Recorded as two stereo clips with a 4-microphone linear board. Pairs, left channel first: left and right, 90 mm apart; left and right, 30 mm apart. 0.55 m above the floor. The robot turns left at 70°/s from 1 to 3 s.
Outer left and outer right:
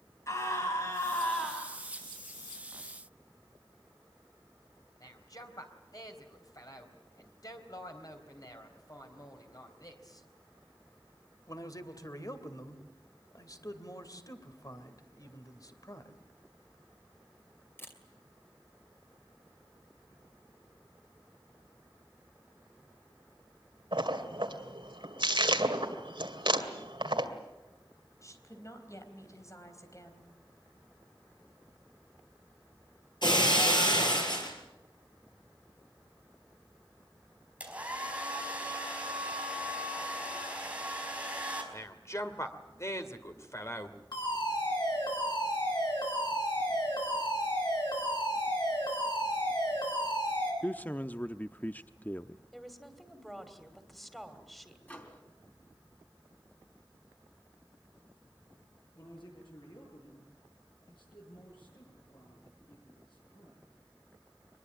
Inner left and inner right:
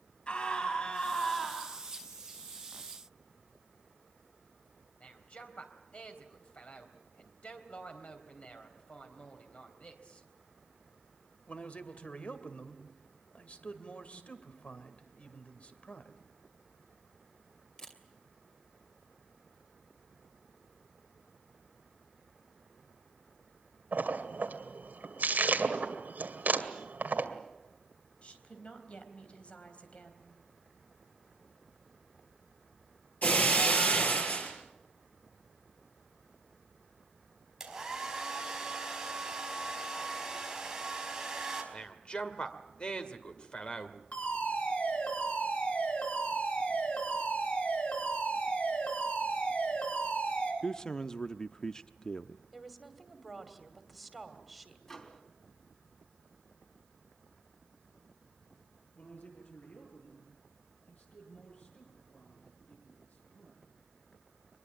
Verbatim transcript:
Ah! Now jump up, there's a good fellow, and don't lie moping there on a fine morning like this. When I was able to reopen them, I stood more stupefied even than surprised. She could not yet meet his eyes again. Now jump up, there's a good fellow. Two sermons were to be preached daily. There is nothing abroad here but the stars, sheep. When I was able to reopen them, I stood more stupefied even than surprised.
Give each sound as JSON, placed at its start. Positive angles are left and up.
{"t": 0.3, "sound": "a scream", "azimuth_deg": 35, "distance_m": 3.5}
{"t": 5.0, "sound": "a man speaking", "side_deg": 45, "distance_m": 3.5}
{"t": 11.5, "sound": "a man speaking", "side_deg": 45, "distance_m": 2.5}
{"t": 17.8, "sound": "a camera shutter", "side_deg": 25, "distance_m": 3.0}
{"t": 23.9, "sound": "a splash", "side_deg": -70, "distance_m": 2.0}
{"t": 28.2, "sound": "a woman speaking", "side_deg": 35, "distance_m": 4.0}
{"t": 33.2, "sound": "breaking glass", "side_deg": 60, "distance_m": 6.0}
{"t": 37.6, "sound": "a hair dryer", "side_deg": -15, "distance_m": 4.5}
{"t": 41.7, "sound": "a man speaking", "side_deg": 35, "distance_m": 2.0}
{"t": 44.1, "sound": "a fire alarm", "side_deg": 55, "distance_m": 9.5}
{"t": 50.6, "sound": "a man speaking", "side_deg": 20, "distance_m": 0.6}
{"t": 52.5, "sound": "a woman speaking", "side_deg": 0, "distance_m": 2.5}
{"t": 54.9, "sound": "a microwave", "side_deg": 20, "distance_m": 3.0}
{"t": 59.0, "sound": "a man speaking", "side_deg": 65, "distance_m": 9.5}